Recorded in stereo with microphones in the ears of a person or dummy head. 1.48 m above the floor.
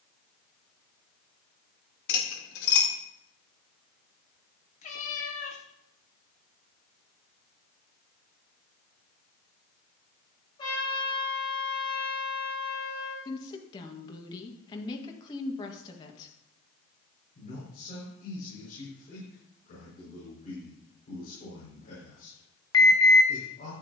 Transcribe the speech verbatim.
Then sit down, Booty, and make a clean breast of it. "Not so easy as you think," cried the little bee who was flying past. "If I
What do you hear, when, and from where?
2.1 s cutlery clinking: 65° left (ahead or behind), 2 m
4.8 s a cat meowing: 40° left (ahead or behind), 1.3 m
10.6 s a trumpet: 25° left (ahead or behind), 6 m
13.2 s a woman speaking: 30° left (ahead or behind), 1.7 m
17.4 s a man speaking: 45° left (ahead or behind), 5.5 m
22.7 s an alarm: 20° left (ahead or behind), 1.4 m